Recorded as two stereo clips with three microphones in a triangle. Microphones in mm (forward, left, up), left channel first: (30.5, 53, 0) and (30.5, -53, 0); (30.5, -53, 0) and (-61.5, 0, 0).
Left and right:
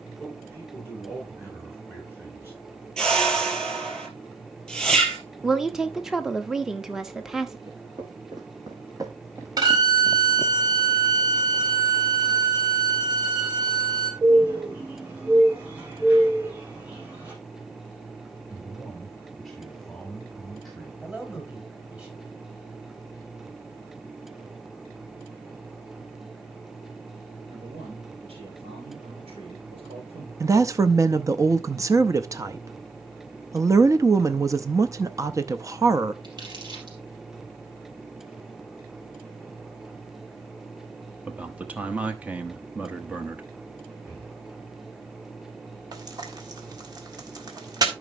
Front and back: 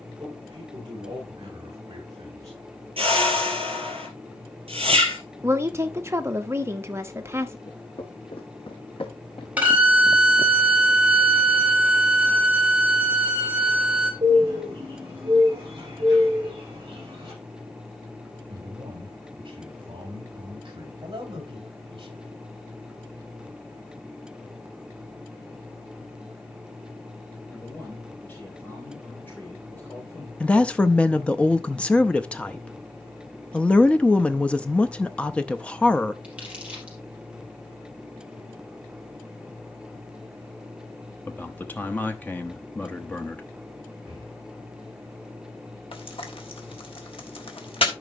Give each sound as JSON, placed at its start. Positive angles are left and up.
{"t": 0.2, "sound": "a man speaking", "azimuth_deg": -160, "distance_m": 7.0}
{"t": 3.0, "sound": "a whoosh", "azimuth_deg": 175, "distance_m": 4.5}
{"t": 5.4, "sound": "a woman speaking", "azimuth_deg": -170, "distance_m": 0.9}
{"t": 7.7, "sound": "footsteps", "azimuth_deg": -50, "distance_m": 2.0}
{"t": 9.6, "sound": "a violin", "azimuth_deg": -135, "distance_m": 2.0}
{"t": 14.2, "sound": "a bird", "azimuth_deg": -165, "distance_m": 7.0}
{"t": 18.5, "sound": "a man speaking", "azimuth_deg": 180, "distance_m": 2.0}
{"t": 21.0, "sound": "a man speaking", "azimuth_deg": -170, "distance_m": 3.5}
{"t": 27.5, "sound": "a man speaking", "azimuth_deg": -105, "distance_m": 3.5}
{"t": 30.4, "sound": "a woman speaking", "azimuth_deg": -100, "distance_m": 0.7}
{"t": 36.2, "sound": "crumpling", "azimuth_deg": -130, "distance_m": 4.5}
{"t": 41.3, "sound": "a man speaking", "azimuth_deg": -55, "distance_m": 0.9}
{"t": 44.0, "sound": "breathing", "azimuth_deg": -170, "distance_m": 6.5}
{"t": 45.9, "sound": "frying", "azimuth_deg": -45, "distance_m": 1.6}